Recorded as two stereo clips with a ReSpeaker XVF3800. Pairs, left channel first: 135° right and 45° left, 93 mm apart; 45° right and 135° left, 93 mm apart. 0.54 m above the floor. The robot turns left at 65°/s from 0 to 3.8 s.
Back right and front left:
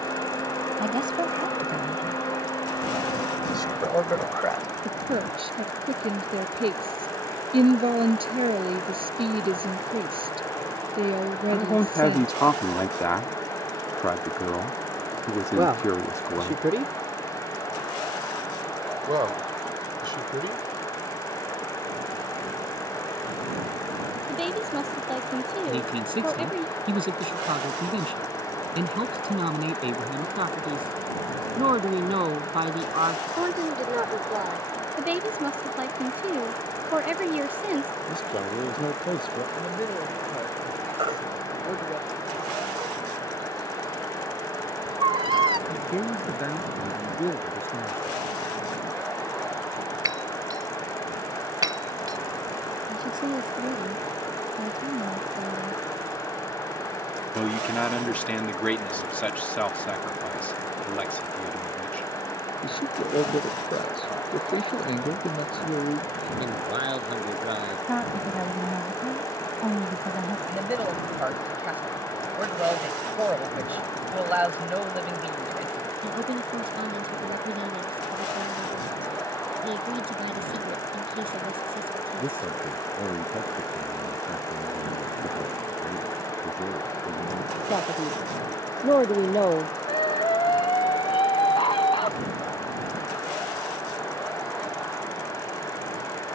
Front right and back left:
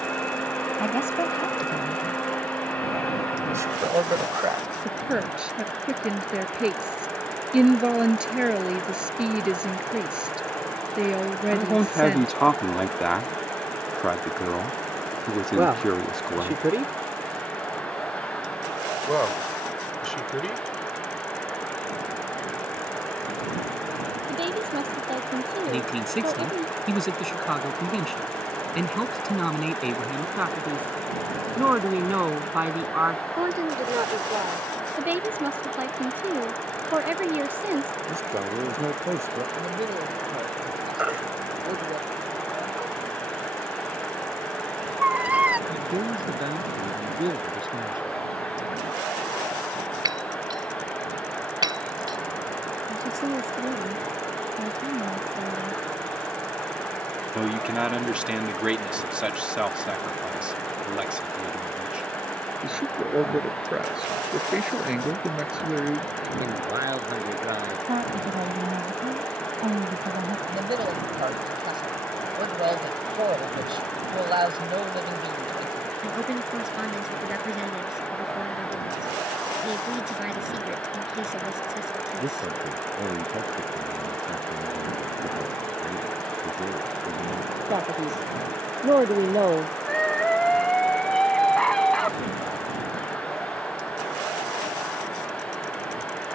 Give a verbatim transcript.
I guess we'll have to go with it. This poor little crap. The perks have quickened their pace. Involuntarily, the speed is increased. They already I won't have you talking like that, cried the girl, who was in well, a curious glow. Is she pretty? Well, is she pretty? The babies must have felt considered. In eighteen sixty, he was at the Chicago Convention and helped to nominate Abraham Trafficking. Nor do we know by the art. Thornton did not reply. The babies must have liked him too, for every year since. This garden is no place for in the middle of the park. There was the bank and really understands that. You should see us through by the time that's done. Oh, you cannot understand the greatness of such self-sacrifice, Alexei Theodorovich. You shoot the old little crap. The facial angle, the next word. In wild, hungry drive. Not because I was in Mexico, only because I have in the middle of the park, Professor. Where dwells a horrible fish who allows no living being to enter. He opens correspondence with the representatives of the foreign governments. He agreed to buy the secrets in case of a successful test. This subject, while in touch with them on something other than secrets and data, preserves the unique properties. Nor do we know.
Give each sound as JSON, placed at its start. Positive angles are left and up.
{"t": 0.8, "sound": "a woman speaking", "azimuth_deg": 35}
{"t": 3.5, "sound": "a man speaking", "azimuth_deg": -165}
{"t": 4.8, "sound": "a woman speaking", "azimuth_deg": 55}
{"t": 11.5, "sound": "a man speaking", "azimuth_deg": -125}
{"t": 15.6, "sound": "a man speaking", "azimuth_deg": 75}
{"t": 19.1, "sound": "a man speaking", "azimuth_deg": 35}
{"t": 24.3, "sound": "a woman speaking", "azimuth_deg": 140}
{"t": 25.7, "sound": "a man speaking", "azimuth_deg": 40}
{"t": 30.4, "sound": "a man speaking", "azimuth_deg": 65}
{"t": 33.4, "sound": "a woman speaking", "azimuth_deg": 90}
{"t": 35.0, "sound": "a woman speaking", "azimuth_deg": 95}
{"t": 38.1, "sound": "a man speaking", "azimuth_deg": -165}
{"t": 39.5, "sound": "a man speaking", "azimuth_deg": 160}
{"t": 41.0, "sound": "a baby crying", "azimuth_deg": 60}
{"t": 45.7, "sound": "a man speaking", "azimuth_deg": 165}
{"t": 50.0, "sound": "breaking glass", "azimuth_deg": 95}
{"t": 52.9, "sound": "a woman speaking", "azimuth_deg": 85}
{"t": 57.3, "sound": "a man speaking", "azimuth_deg": -175}
{"t": 62.6, "sound": "a man speaking", "azimuth_deg": -145}
{"t": 66.4, "sound": "a man speaking", "azimuth_deg": 80}
{"t": 67.9, "sound": "a woman speaking", "azimuth_deg": 150}
{"t": 70.5, "sound": "a man speaking", "azimuth_deg": 115}
{"t": 76.0, "sound": "a woman speaking", "azimuth_deg": 50}
{"t": 82.2, "sound": "a man speaking", "azimuth_deg": 165}
{"t": 87.7, "sound": "a man speaking", "azimuth_deg": 180}
{"t": 89.8, "sound": "a scream", "azimuth_deg": -125}